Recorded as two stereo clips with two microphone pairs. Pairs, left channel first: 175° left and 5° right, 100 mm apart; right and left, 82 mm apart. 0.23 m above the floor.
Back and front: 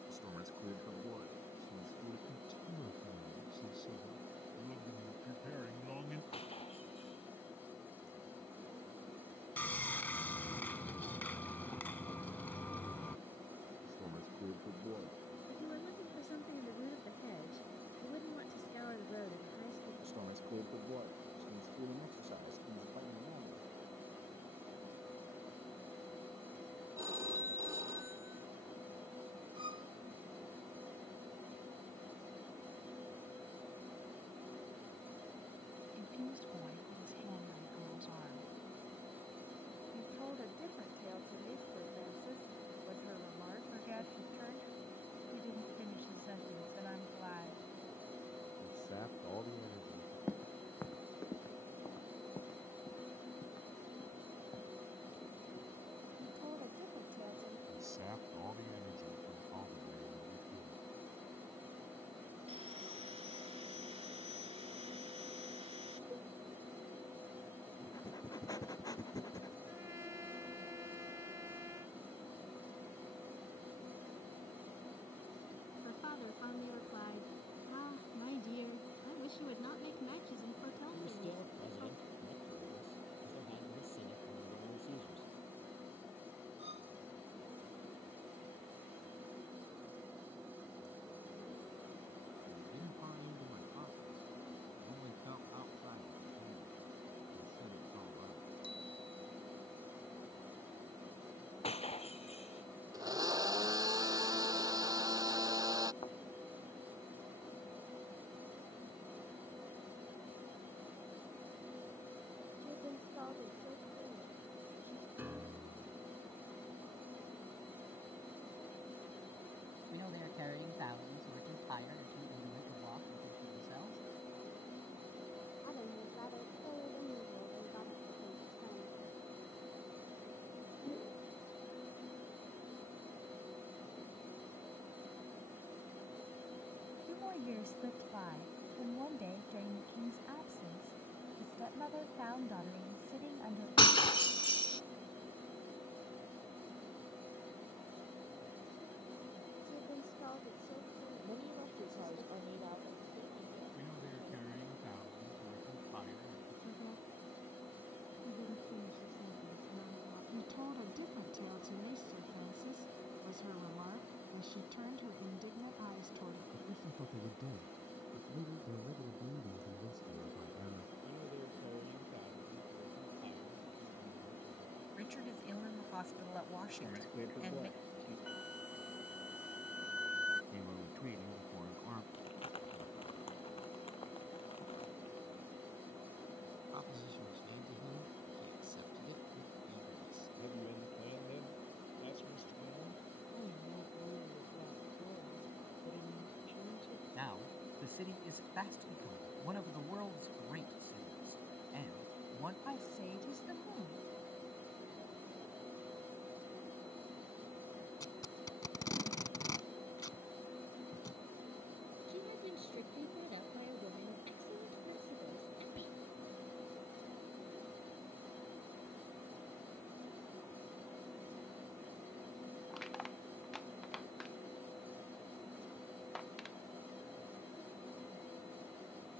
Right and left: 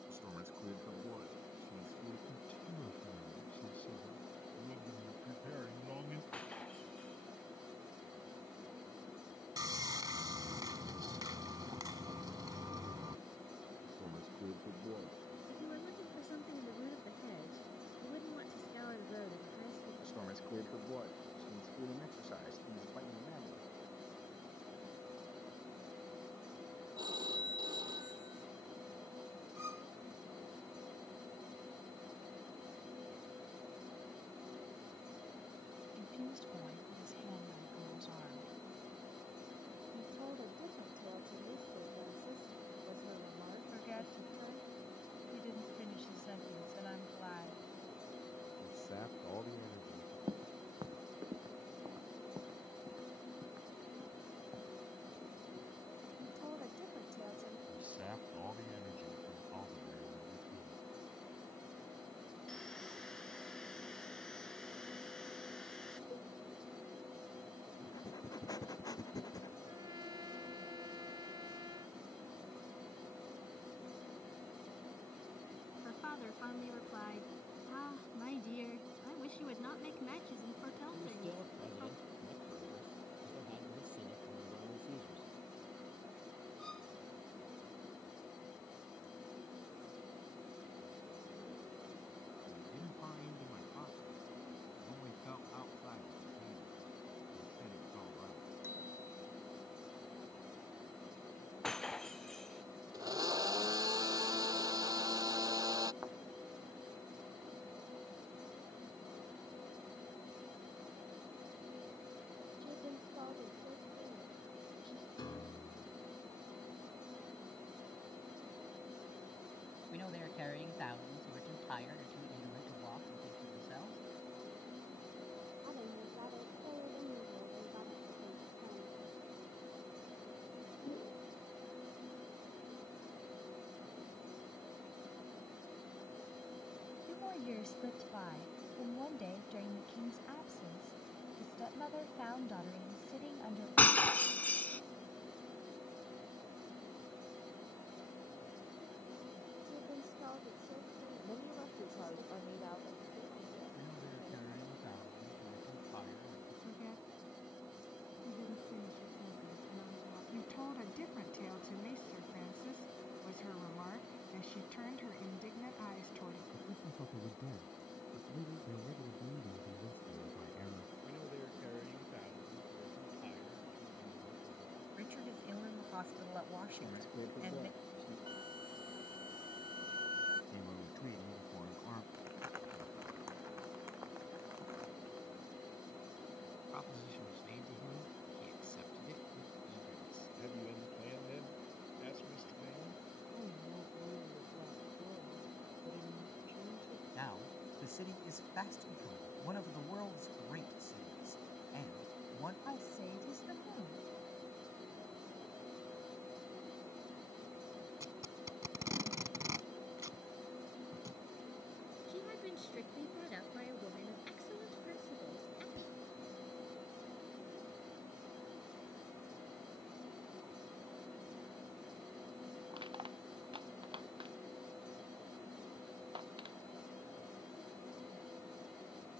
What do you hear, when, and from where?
0.1 s a man speaking: 40° left
2.3 s a man speaking: 160° right
4.6 s a man speaking: 75° left
6.3 s breaking glass: 165° right
9.6 s sawing: 105° left
13.8 s a man speaking: 55° left
15.5 s a woman speaking: 135° right
20.0 s a man speaking: 10° right
27.0 s a phone ringing: 55° left
29.6 s a violin: 30° left
35.9 s a woman speaking: 30° left
39.9 s a woman speaking: 70° left
43.7 s a woman speaking: 30° right
48.6 s a man speaking: 135° right
50.3 s footsteps: 80° left; by 56.7 s 150° left
56.2 s a woman speaking: 30° left
57.7 s a man speaking: 25° left
62.5 s sawing: 10° right
66.1 s a cowbell: 75° right
67.8 s breathing: 130° right
69.7 s a trumpet: 55° left
75.8 s a woman speaking: 165° right
80.9 s a man speaking: 165° left
86.6 s a violin: 10° right
92.5 s a man speaking: 20° right
98.6 s a bicycle bell: 30° left
101.6 s breaking glass: 175° right
102.9 s a blender: 50° left
106.0 s a thud: 150° left
112.6 s a woman speaking: 65° left
115.2 s a piano: 70° right
119.9 s a man speaking: 15° right
125.6 s a woman speaking: 120° left
130.8 s a whoosh: 115° right
137.1 s a woman speaking: 20° right
143.8 s breaking glass: 160° right
149.7 s a woman speaking: 130° left
151.2 s a woman speaking: 25° right
153.8 s a man speaking: 90° right
156.6 s a woman speaking: 155° right
160.3 s a woman speaking: 20° right
166.5 s a man speaking: 35° right
171.0 s a man speaking: 10° left
174.9 s a woman speaking: 85° left
176.7 s a man speaking: 110° right
178.3 s a flute: 75° left
180.5 s a man speaking: 65° right
182.1 s crumpling: 150° left
186.7 s a man speaking: 20° right
190.4 s a man speaking: 165° right
193.3 s a woman speaking: 150° left
197.2 s a man speaking: 60° right
202.7 s a woman speaking: 110° right
208.0 s tape being pulled: 130° left
212.1 s a woman speaking: straight ahead
215.8 s whispering: 115° left
222.7 s crushing: 85° left